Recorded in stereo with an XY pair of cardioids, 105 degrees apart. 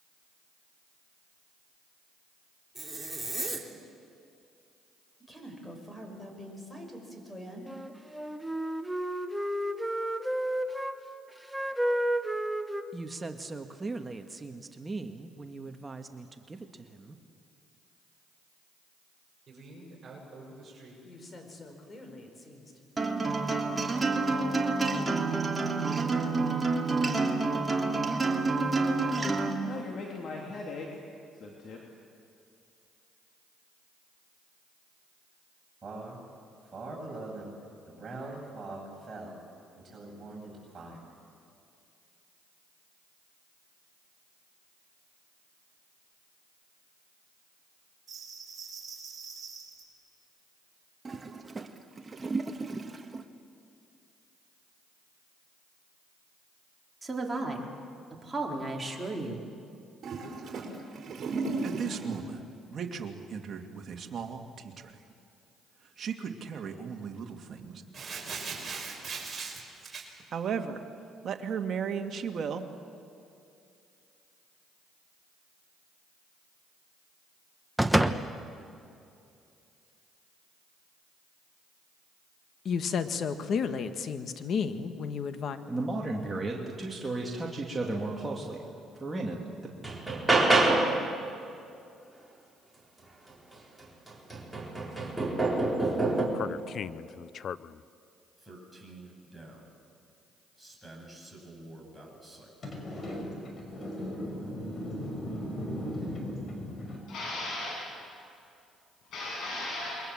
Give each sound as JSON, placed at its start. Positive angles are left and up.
{"t": 2.8, "sound": "a zipper", "azimuth_deg": -10, "distance_m": 3.5}
{"t": 5.2, "sound": "a woman speaking", "azimuth_deg": 10, "distance_m": 6.0}
{"t": 7.7, "sound": "a flute", "azimuth_deg": -5, "distance_m": 1.1}
{"t": 12.9, "sound": "a woman speaking", "azimuth_deg": -20, "distance_m": 1.6}
{"t": 19.5, "sound": "a man speaking", "azimuth_deg": -40, "distance_m": 8.0}
{"t": 21.0, "sound": "a woman speaking", "azimuth_deg": 35, "distance_m": 5.0}
{"t": 23.0, "sound": "a guitar", "azimuth_deg": -20, "distance_m": 3.0}
{"t": 29.6, "sound": "a man speaking", "azimuth_deg": 55, "distance_m": 3.0}
{"t": 35.8, "sound": "a man speaking", "azimuth_deg": -30, "distance_m": 9.5}
{"t": 48.1, "sound": "a bell", "azimuth_deg": -40, "distance_m": 8.5}
{"t": 51.0, "sound": "a toilet flushing", "azimuth_deg": -25, "distance_m": 1.6}
{"t": 57.0, "sound": "a woman speaking", "azimuth_deg": -15, "distance_m": 4.0}
{"t": 60.0, "sound": "a toilet flushing", "azimuth_deg": -50, "distance_m": 5.0}
{"t": 61.6, "sound": "a man speaking", "azimuth_deg": -45, "distance_m": 2.5}
{"t": 67.9, "sound": "crumpling", "azimuth_deg": -25, "distance_m": 6.0}
{"t": 70.3, "sound": "a woman speaking", "azimuth_deg": -50, "distance_m": 2.0}
{"t": 77.8, "sound": "a door slam", "azimuth_deg": 0, "distance_m": 1.1}
{"t": 82.7, "sound": "a woman speaking", "azimuth_deg": 55, "distance_m": 1.6}
{"t": 85.7, "sound": "a man speaking", "azimuth_deg": -10, "distance_m": 3.0}
{"t": 89.8, "sound": "hammering", "azimuth_deg": 0, "distance_m": 4.0}
{"t": 96.3, "sound": "a man speaking", "azimuth_deg": 55, "distance_m": 0.6}
{"t": 98.4, "sound": "a man speaking", "azimuth_deg": 5, "distance_m": 8.0}
{"t": 102.6, "sound": "a sliding door", "azimuth_deg": 40, "distance_m": 6.0}
{"t": 107.1, "sound": "dishes clattering", "azimuth_deg": 65, "distance_m": 9.0}